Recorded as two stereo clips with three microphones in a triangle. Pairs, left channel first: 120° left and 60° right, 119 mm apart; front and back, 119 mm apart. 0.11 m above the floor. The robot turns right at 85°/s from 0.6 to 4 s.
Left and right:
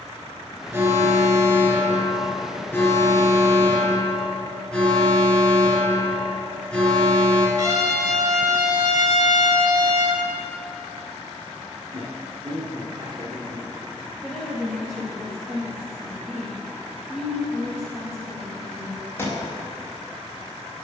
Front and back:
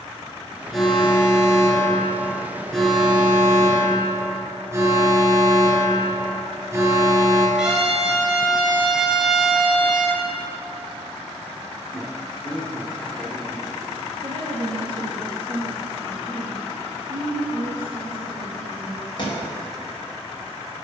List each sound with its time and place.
0.7 s an alarm: 90° right, 1.5 m; by 7.5 s 170° right, 1.5 m
7.6 s a trumpet: 100° right, 1.5 m
11.9 s a man speaking: 85° right, 1.9 m
14.2 s a woman speaking: 155° right, 3 m
19.2 s a thud: 50° left, 3 m